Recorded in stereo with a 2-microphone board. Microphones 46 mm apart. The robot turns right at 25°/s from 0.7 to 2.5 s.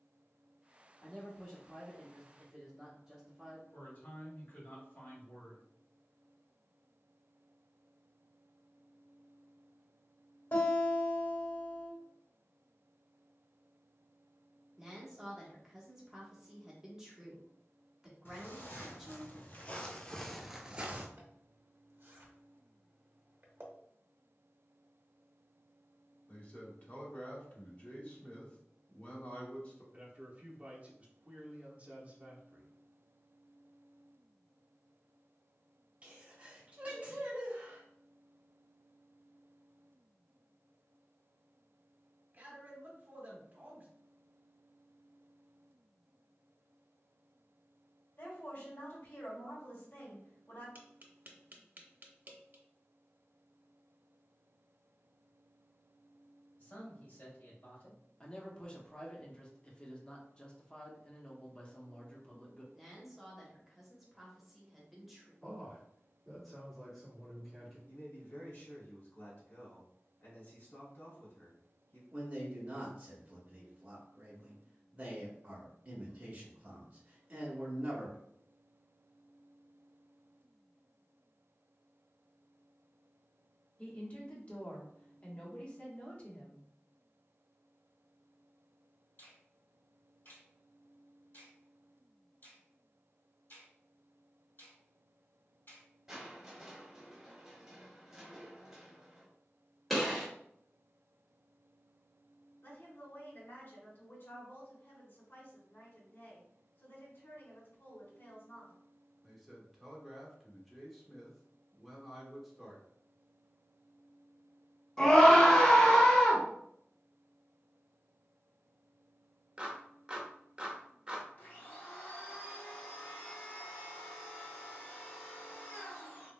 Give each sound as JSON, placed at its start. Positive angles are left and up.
{"t": 1.0, "sound": "a man speaking", "side_deg": 5, "distance_m": 1.1}
{"t": 3.7, "sound": "a man speaking", "side_deg": 45, "distance_m": 1.6}
{"t": 10.5, "sound": "a guitar", "side_deg": 45, "distance_m": 2.0}
{"t": 14.8, "sound": "a woman speaking", "side_deg": -15, "distance_m": 1.1}
{"t": 18.2, "sound": "footsteps", "side_deg": 55, "distance_m": 1.4}
{"t": 21.2, "sound": "a zipper", "side_deg": -60, "distance_m": 0.7}
{"t": 26.3, "sound": "a man speaking", "side_deg": 35, "distance_m": 1.2}
{"t": 29.9, "sound": "a man speaking", "side_deg": -35, "distance_m": 0.8}
{"t": 36.0, "sound": "a sneeze", "side_deg": -30, "distance_m": 1.2}
{"t": 42.3, "sound": "a man speaking", "side_deg": -45, "distance_m": 1.1}
{"t": 48.2, "sound": "a woman speaking", "side_deg": 45, "distance_m": 1.5}
{"t": 50.8, "sound": "tapping", "side_deg": -45, "distance_m": 0.5}
{"t": 56.6, "sound": "a man speaking", "side_deg": 50, "distance_m": 1.9}
{"t": 58.2, "sound": "a man speaking", "side_deg": 20, "distance_m": 0.6}
{"t": 62.7, "sound": "a woman speaking", "side_deg": -5, "distance_m": 0.9}
{"t": 65.4, "sound": "a man speaking", "side_deg": 5, "distance_m": 1.3}
{"t": 67.9, "sound": "a man speaking", "side_deg": 60, "distance_m": 1.8}
{"t": 72.1, "sound": "a man speaking", "side_deg": -30, "distance_m": 0.8}
{"t": 83.8, "sound": "a woman speaking", "side_deg": 30, "distance_m": 1.0}
{"t": 89.2, "sound": "a finger snap", "side_deg": 50, "distance_m": 2.0}
{"t": 96.1, "sound": "crushing", "side_deg": -10, "distance_m": 1.2}
{"t": 99.9, "sound": "a gunshot", "side_deg": 0, "distance_m": 1.3}
{"t": 102.6, "sound": "a woman speaking", "side_deg": 55, "distance_m": 1.5}
{"t": 109.2, "sound": "a man speaking", "side_deg": 0, "distance_m": 1.0}
{"t": 115.0, "sound": "a scream", "side_deg": 10, "distance_m": 0.7}
{"t": 119.6, "sound": "a clap", "side_deg": -25, "distance_m": 0.6}
{"t": 121.4, "sound": "a blender", "side_deg": 55, "distance_m": 1.7}